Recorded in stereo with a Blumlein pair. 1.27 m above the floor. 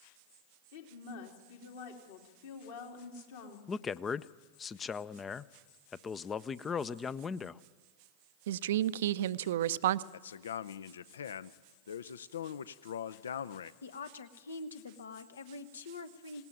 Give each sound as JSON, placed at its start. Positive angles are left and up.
{"t": 0.7, "sound": "a woman speaking", "azimuth_deg": 55, "distance_m": 3.5}
{"t": 3.7, "sound": "a man speaking", "azimuth_deg": 20, "distance_m": 0.6}
{"t": 8.5, "sound": "a woman speaking", "azimuth_deg": -60, "distance_m": 0.6}
{"t": 10.1, "sound": "a man speaking", "azimuth_deg": 65, "distance_m": 0.7}
{"t": 13.8, "sound": "a woman speaking", "azimuth_deg": 65, "distance_m": 1.2}